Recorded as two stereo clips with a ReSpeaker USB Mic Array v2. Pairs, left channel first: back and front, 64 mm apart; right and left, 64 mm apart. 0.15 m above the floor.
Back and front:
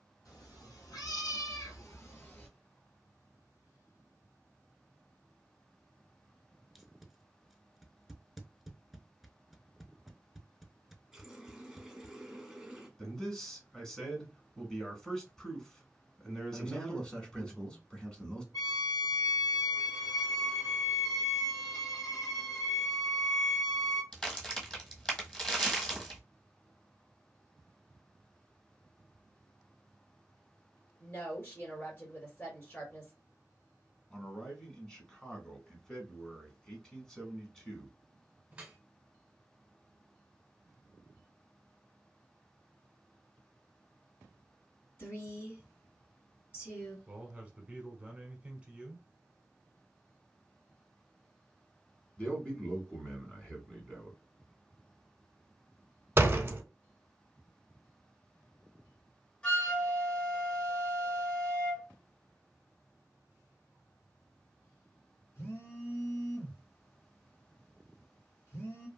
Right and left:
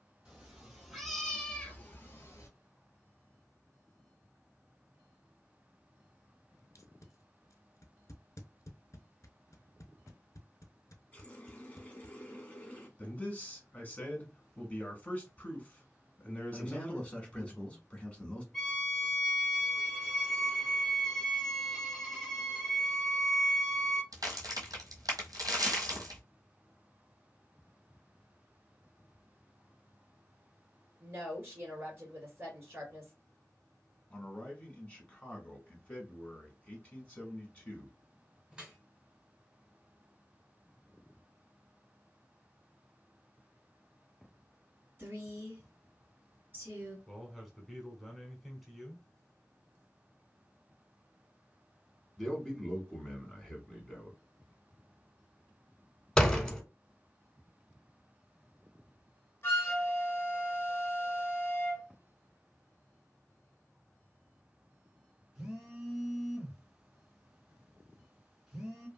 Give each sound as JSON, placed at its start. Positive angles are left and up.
{"t": 0.2, "sound": "a cat meowing", "azimuth_deg": 165, "distance_m": 1.6}
{"t": 6.8, "sound": "tape being pulled", "azimuth_deg": -90, "distance_m": 0.6}
{"t": 11.1, "sound": "a running tap", "azimuth_deg": -70, "distance_m": 0.8}
{"t": 13.0, "sound": "a man speaking", "azimuth_deg": -110, "distance_m": 1.2}
{"t": 16.5, "sound": "a man speaking", "azimuth_deg": -125, "distance_m": 1.1}
{"t": 18.5, "sound": "a violin", "azimuth_deg": -170, "distance_m": 1.5}
{"t": 24.1, "sound": "a crack", "azimuth_deg": 100, "distance_m": 1.2}
{"t": 31.0, "sound": "a woman speaking", "azimuth_deg": 130, "distance_m": 1.9}
{"t": 34.1, "sound": "a man speaking", "azimuth_deg": -120, "distance_m": 1.2}
{"t": 38.5, "sound": "dripping", "azimuth_deg": 35, "distance_m": 1.5}
{"t": 45.0, "sound": "a woman speaking", "azimuth_deg": 135, "distance_m": 2.0}
{"t": 47.1, "sound": "a man speaking", "azimuth_deg": 5, "distance_m": 1.0}
{"t": 52.2, "sound": "a man speaking", "azimuth_deg": -150, "distance_m": 1.2}
{"t": 56.2, "sound": "a door slam", "azimuth_deg": -15, "distance_m": 0.8}
{"t": 59.4, "sound": "a flute", "azimuth_deg": -120, "distance_m": 1.8}
{"t": 65.3, "sound": "a phone buzzing", "azimuth_deg": 180, "distance_m": 1.5}